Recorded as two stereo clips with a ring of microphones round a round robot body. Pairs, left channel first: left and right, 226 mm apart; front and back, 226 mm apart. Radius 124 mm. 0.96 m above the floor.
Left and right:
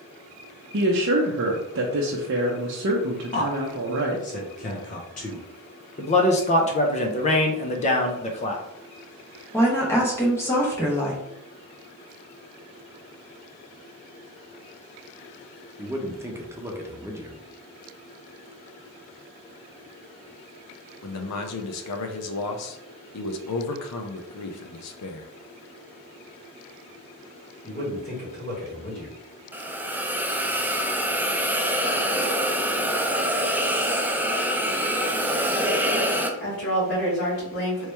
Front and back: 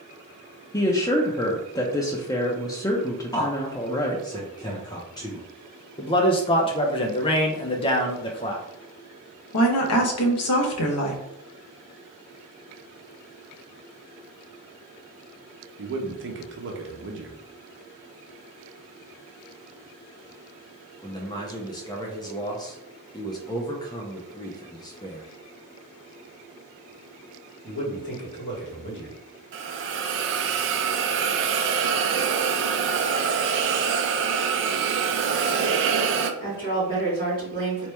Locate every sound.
0.7 s a woman speaking: 70° right, 0.6 m
3.3 s a man speaking: 60° left, 0.8 m
6.0 s a man speaking: 50° left, 0.5 m
9.5 s a woman speaking: 10° left, 0.9 m
15.8 s a man speaking: 165° right, 0.8 m
21.0 s a man speaking: 75° left, 0.6 m
27.6 s a man speaking: 30° left, 1.7 m
29.5 s a hiss: 170° right, 0.5 m
36.4 s a woman speaking: 70° left, 1.8 m